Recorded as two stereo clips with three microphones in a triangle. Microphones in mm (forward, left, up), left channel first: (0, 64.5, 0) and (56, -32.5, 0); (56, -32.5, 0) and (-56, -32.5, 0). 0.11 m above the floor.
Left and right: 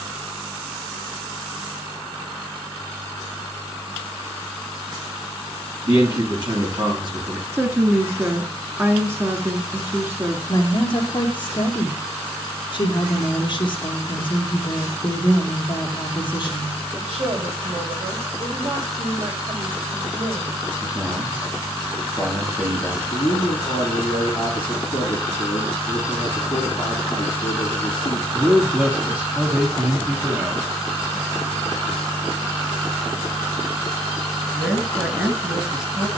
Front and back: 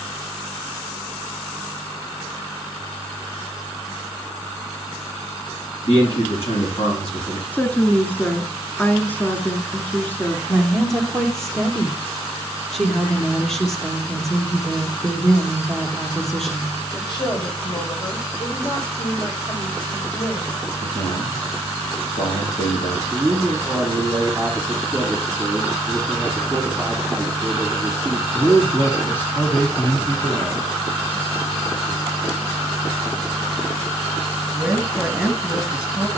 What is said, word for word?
The innkeeper returned to Franz with him. Certainly, sir. I am starving and you, sir. My hands are quite steady. She held him out as she spoke until he dared begin without opposition. The children, moreover, will not be my coming to the mill. Now, Franz came back. The Union army lay opposite Fredericksburg, looking at the fortified heights where they had received. Lord bless us, how they clean people out. Where's my emperor?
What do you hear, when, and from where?
5.8 s a man speaking: 15° right, 5 m
7.5 s a woman speaking: 40° right, 1.1 m
10.5 s a woman speaking: 85° left, 2.5 m
16.9 s a woman speaking: 40° right, 3 m
20.8 s a man speaking: 25° left, 5 m
23.1 s a man speaking: 115° left, 2.5 m
28.3 s a man speaking: 15° right, 1.4 m
34.5 s a woman speaking: 120° right, 1.7 m